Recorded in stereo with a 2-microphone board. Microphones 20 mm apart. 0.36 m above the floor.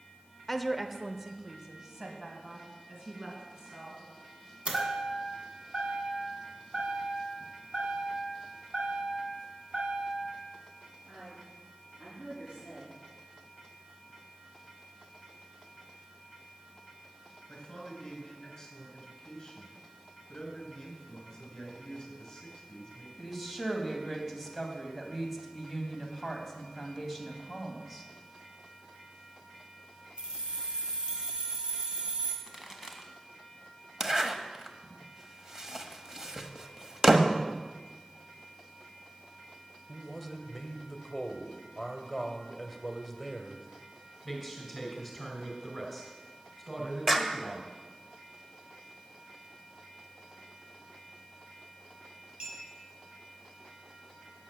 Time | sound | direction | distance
0.5 | a woman speaking | 5° left (ahead or behind) | 0.9 m
4.7 | a chime | 60° right (ahead or behind) | 2.5 m
11.1 | a woman speaking | 50° right (ahead or behind) | 7.5 m
17.5 | a man speaking | 25° left (ahead or behind) | 4.5 m
23.2 | a woman speaking | 5° right (ahead or behind) | 2.5 m
30.2 | keys jangling | 60° right (ahead or behind) | 1.9 m
32.5 | a pop | 20° right (ahead or behind) | 1.8 m
34.0 | a zipper | 25° right (ahead or behind) | 1.2 m
39.9 | a man speaking | centre (ahead or behind) | 1.3 m
44.2 | a man speaking | 5° left (ahead or behind) | 1.8 m
47.1 | a clap | 5° right (ahead or behind) | 1.2 m
52.4 | a clink | 50° right (ahead or behind) | 6.5 m